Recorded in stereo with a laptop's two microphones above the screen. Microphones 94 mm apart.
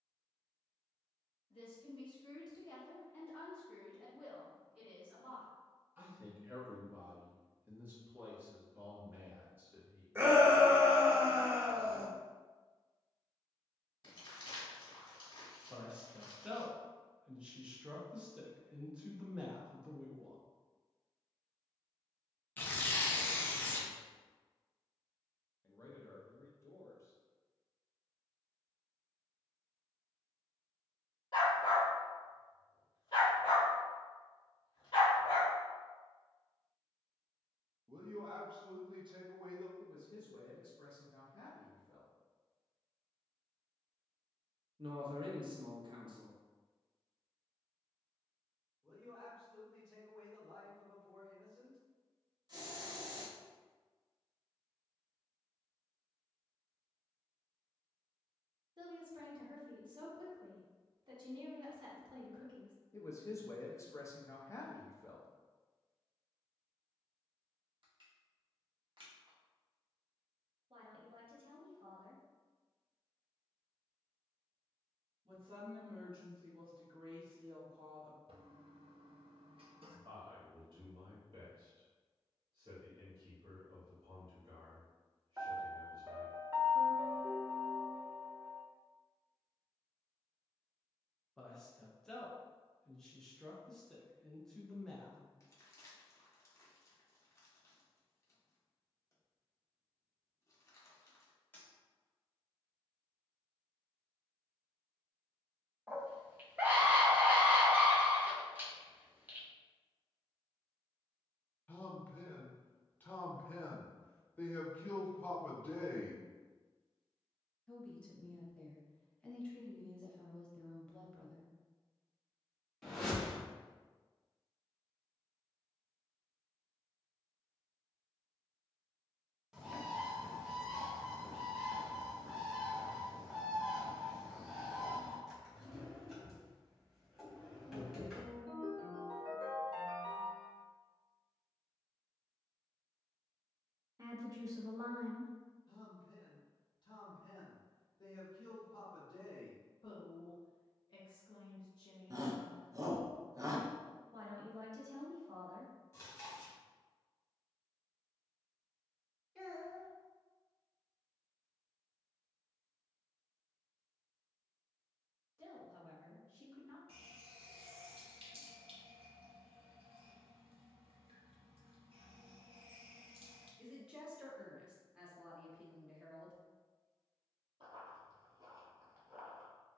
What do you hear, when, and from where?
1.5 s a woman speaking: 70° left (ahead or behind), 1.2 m; by 5.5 s 15° right (ahead or behind), 2 m
6.0 s a man speaking: 20° right (ahead or behind), 1.1 m
10.2 s a shout: 25° right (ahead or behind), 0.6 m
14.0 s crumpling: 55° left (ahead or behind), 1.4 m
15.7 s a man speaking: 10° right (ahead or behind), 0.6 m
22.6 s tearing paper: 20° left (ahead or behind), 0.6 m
25.6 s a man speaking: 30° left (ahead or behind), 0.6 m
31.3 s a dog barking: 50° left (ahead or behind), 0.9 m
37.9 s a man speaking: 55° right (ahead or behind), 0.7 m
39.8 s a man speaking: 60° left (ahead or behind), 0.6 m
44.8 s a man speaking: 55° right (ahead or behind), 0.7 m
48.8 s a man speaking: 10° left (ahead or behind), 1.6 m
52.5 s a hiss: 45° right (ahead or behind), 0.9 m
58.8 s a woman speaking: 50° right (ahead or behind), 1.2 m
62.9 s a man speaking: 30° left (ahead or behind), 0.7 m
67.8 s crushing: 60° right (ahead or behind), 1.0 m
70.7 s a woman speaking: 65° right (ahead or behind), 1.0 m
75.2 s a woman speaking: 60° right (ahead or behind), 1.5 m
78.3 s a toilet flushing: 75° right (ahead or behind), 0.5 m
80.0 s a man speaking: 55° right (ahead or behind), 1.4 m
85.4 s a piano: 25° right (ahead or behind), 0.6 m
91.4 s a man speaking: 5° left (ahead or behind), 0.5 m
95.4 s crumpling: 30° left (ahead or behind), 0.9 m
101.5 s a dropped coin: 20° left (ahead or behind), 0.7 m
105.9 s a scream: 20° right (ahead or behind), 0.7 m
111.7 s a man speaking: 20° left (ahead or behind), 0.6 m
117.7 s a woman speaking: 10° left (ahead or behind), 0.7 m
122.8 s a whoosh: 5° left (ahead or behind), 1.1 m
129.5 s a bird: 10° right (ahead or behind), 0.6 m
135.3 s a drawer: 5° right (ahead or behind), 1.4 m
138.2 s a ringtone: 55° right (ahead or behind), 0.9 m
144.0 s a woman speaking: 35° right (ahead or behind), 0.6 m
145.7 s a man speaking: 45° left (ahead or behind), 0.8 m
149.8 s a woman speaking: 50° left (ahead or behind), 0.6 m
152.1 s a shout: 35° right (ahead or behind), 0.5 m
154.1 s a woman speaking: 35° right (ahead or behind), 0.7 m
155.9 s chewing: 25° left (ahead or behind), 1.3 m
159.3 s a child speaking: centre (ahead or behind), 1.9 m
165.4 s a woman speaking: 25° right (ahead or behind), 1.0 m
166.9 s a running tap: 75° right (ahead or behind), 0.6 m
173.6 s a woman speaking: 10° right (ahead or behind), 0.6 m
177.6 s running footsteps: 55° right (ahead or behind), 1.4 m; by 179.5 s centre (ahead or behind), 0.9 m